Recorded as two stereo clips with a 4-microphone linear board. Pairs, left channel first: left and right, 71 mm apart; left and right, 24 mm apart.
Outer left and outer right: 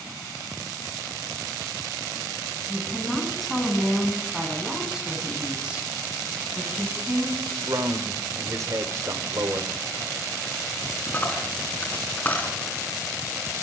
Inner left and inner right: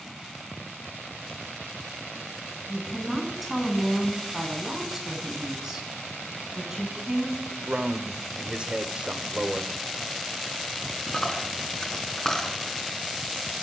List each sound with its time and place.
2.7 s a woman speaking: 5° left (ahead or behind), 6.5 m; by 7.4 s 25° right (ahead or behind), 6 m
7.5 s a man speaking: 50° right (ahead or behind), 2.0 m
11.1 s a dropped coin: 25° left (ahead or behind), 2.5 m